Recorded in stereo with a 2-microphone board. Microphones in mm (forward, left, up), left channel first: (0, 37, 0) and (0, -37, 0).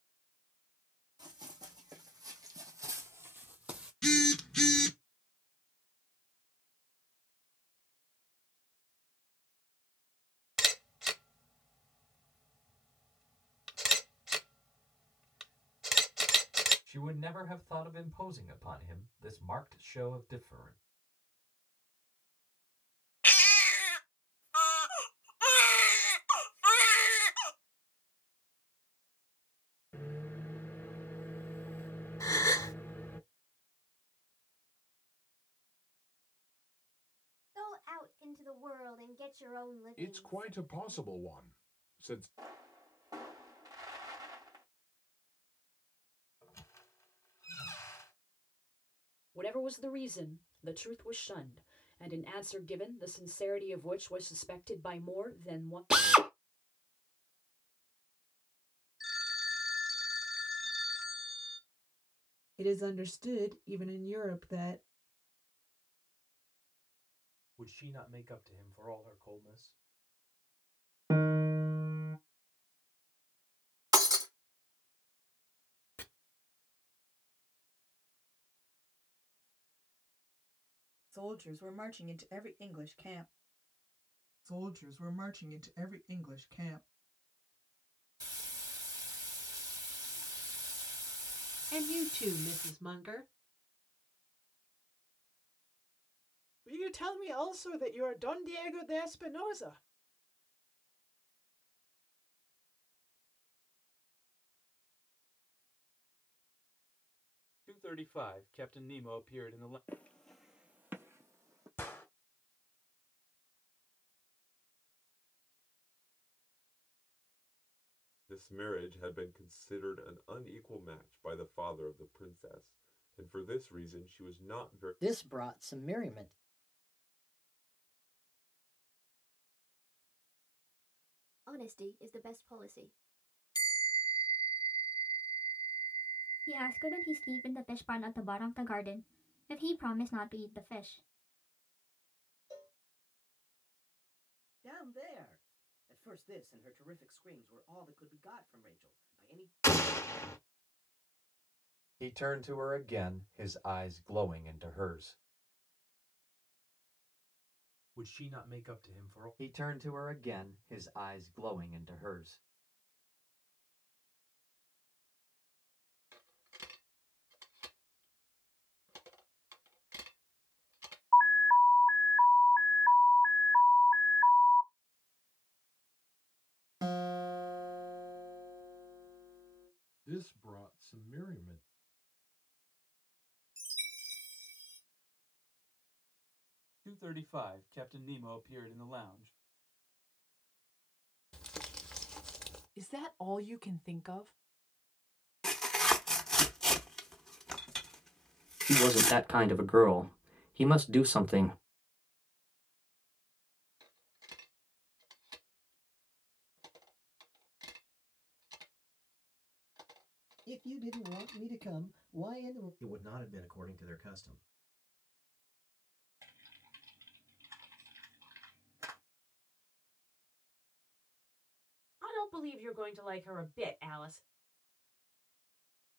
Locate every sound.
1.2 s running footsteps: 75° right (ahead or behind), 1.6 m; by 3.9 s 10° right (ahead or behind), 0.9 m
4.0 s a phone buzzing: 10° left (ahead or behind), 0.7 m
10.6 s a camera shutter: 5° right (ahead or behind), 0.9 m
16.9 s a man speaking: 50° right (ahead or behind), 2 m
23.2 s a baby crying: 25° left (ahead or behind), 0.5 m
29.9 s a microwave: 30° left (ahead or behind), 0.9 m
32.2 s a gasp: 50° left (ahead or behind), 0.8 m
37.5 s a woman speaking: 60° right (ahead or behind), 2 m
40.0 s a man speaking: 25° left (ahead or behind), 0.8 m
42.4 s a pop: 60° right (ahead or behind), 2.0 m
46.4 s a squeak: 45° left (ahead or behind), 1.1 m
49.4 s a woman speaking: 20° left (ahead or behind), 1.2 m
55.9 s a drill: 10° right (ahead or behind), 0.8 m
59.0 s a phone ringing: centre (ahead or behind), 0.7 m
62.6 s a woman speaking: 55° right (ahead or behind), 1.5 m
67.6 s a man speaking: 50° right (ahead or behind), 2.0 m
71.1 s a piano: 55° right (ahead or behind), 0.7 m
73.9 s breaking glass: 65° right (ahead or behind), 1.3 m
76.0 s chopping: 30° left (ahead or behind), 0.7 m
81.1 s a woman speaking: 35° right (ahead or behind), 1.4 m
84.5 s a woman speaking: 65° right (ahead or behind), 2.5 m
88.2 s frying: 65° right (ahead or behind), 1.9 m
91.7 s a woman speaking: 15° right (ahead or behind), 1.7 m
96.7 s a woman speaking: centre (ahead or behind), 1.0 m
107.7 s a man speaking: 20° left (ahead or behind), 1.1 m
109.9 s footsteps: 30° left (ahead or behind), 0.6 m; by 111.7 s 50° right (ahead or behind), 1.0 m
111.8 s a gunshot: 30° left (ahead or behind), 1.5 m
118.3 s a man speaking: 10° left (ahead or behind), 1.0 m
125.0 s a man speaking: centre (ahead or behind), 0.8 m
131.5 s a woman speaking: 30° right (ahead or behind), 1.1 m
133.6 s a bell: 70° left (ahead or behind), 0.6 m
136.5 s a woman speaking: 25° left (ahead or behind), 1.1 m
142.5 s a cowbell: 55° right (ahead or behind), 2.5 m
144.6 s a man speaking: 30° right (ahead or behind), 1.5 m
149.6 s an explosion: 40° left (ahead or behind), 0.6 m
152.0 s a man speaking: 45° right (ahead or behind), 1.8 m
158.0 s a man speaking: 65° right (ahead or behind), 2 m
159.4 s a man speaking: 45° right (ahead or behind), 1.4 m
166.1 s a dropped coin: 45° right (ahead or behind), 1.4 m
171.1 s an alarm: 10° left (ahead or behind), 0.6 m
176.8 s a guitar: 70° right (ahead or behind), 1.5 m
180.1 s a man speaking: 15° left (ahead or behind), 1.3 m
183.6 s a chime: 50° right (ahead or behind), 2.0 m
186.8 s a man speaking: 55° right (ahead or behind), 1.7 m
191.3 s crumpling: 10° left (ahead or behind), 0.7 m
192.8 s a woman speaking: centre (ahead or behind), 0.8 m
195.4 s tearing paper: 5° left (ahead or behind), 0.7 m
198.7 s a man speaking: 20° right (ahead or behind), 1.0 m
203.8 s a dropped coin: 70° right (ahead or behind), 1.1 m
210.5 s a man speaking: 60° right (ahead or behind), 1.8 m
212.8 s a man speaking: 45° right (ahead or behind), 2 m
216.2 s typing on a keyboard: 45° right (ahead or behind), 1.1 m
222.0 s a woman speaking: 10° right (ahead or behind), 1.5 m